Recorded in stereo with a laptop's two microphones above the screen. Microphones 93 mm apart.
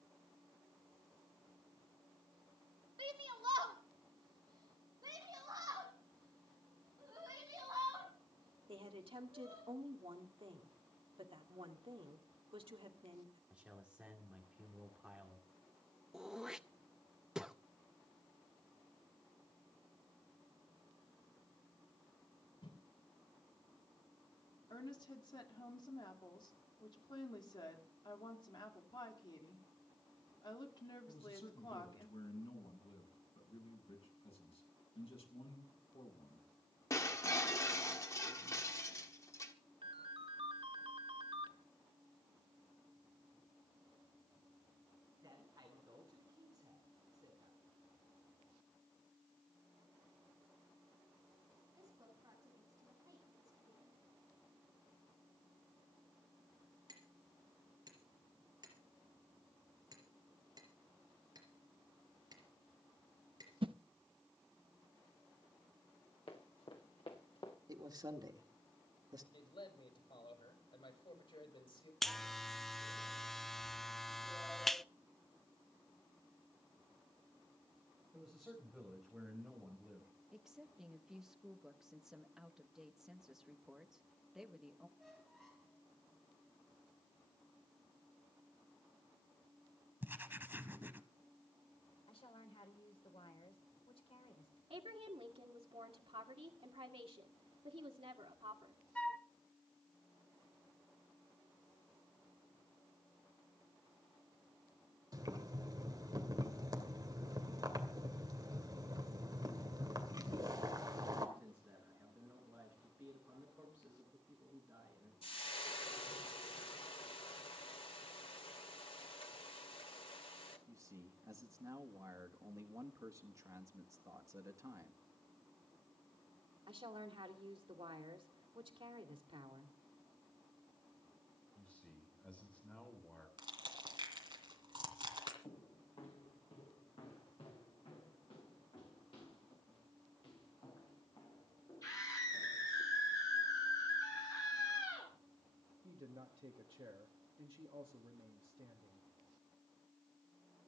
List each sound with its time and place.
3.0 s a shout: 65° right (ahead or behind), 1.8 m; by 9.7 s 35° right (ahead or behind), 10 m
8.7 s a woman speaking: 70° right (ahead or behind), 1.8 m
13.5 s a man speaking: 10° right (ahead or behind), 2 m
16.1 s throat clearing: 10° right (ahead or behind), 0.5 m
22.6 s a whoosh: 70° left (ahead or behind), 7.5 m
24.7 s a woman speaking: 50° left (ahead or behind), 2.5 m
31.1 s a man speaking: 85° left, 6.5 m
36.9 s breaking glass: 35° left (ahead or behind), 1.2 m
39.8 s a ringtone: 80° right, 1.3 m
45.2 s a man speaking: 40° right (ahead or behind), 9 m
51.8 s a woman speaking: 40° right (ahead or behind), 7 m
56.9 s hammering: 45° right (ahead or behind), 4.5 m
63.6 s a whoosh: 65° right (ahead or behind), 0.6 m
66.3 s running footsteps: 75° left (ahead or behind), 4.5 m
67.7 s a man speaking: 45° right (ahead or behind), 1.8 m
69.3 s a man speaking: 65° left (ahead or behind), 5.5 m
72.0 s a buzzer: 5° left (ahead or behind), 0.5 m
78.1 s a man speaking: 5° right (ahead or behind), 5 m
80.3 s a woman speaking: 5° right (ahead or behind), 1.1 m
85.0 s a squeak: centre (ahead or behind), 4 m
90.0 s writing: 25° right (ahead or behind), 0.9 m
92.1 s a woman speaking: 80° left, 3.5 m
94.7 s a woman speaking: 80° right, 1.9 m
99.0 s a flute: 10° left (ahead or behind), 0.8 m
105.1 s boiling: 45° right (ahead or behind), 2 m
111.4 s a man speaking: 25° right (ahead or behind), 8.5 m
115.2 s frying: 85° left, 2 m
120.7 s a man speaking: 35° right (ahead or behind), 1.4 m
126.7 s a woman speaking: 65° right (ahead or behind), 2.5 m
131.6 s a man speaking: 10° left (ahead or behind), 4 m
133.4 s crushing: 60° right (ahead or behind), 2.5 m
135.4 s footsteps: 75° left (ahead or behind), 4 m; by 142.8 s 60° left (ahead or behind), 8 m
141.8 s a scream: 40° left (ahead or behind), 3 m
145.8 s a man speaking: 65° right (ahead or behind), 1.4 m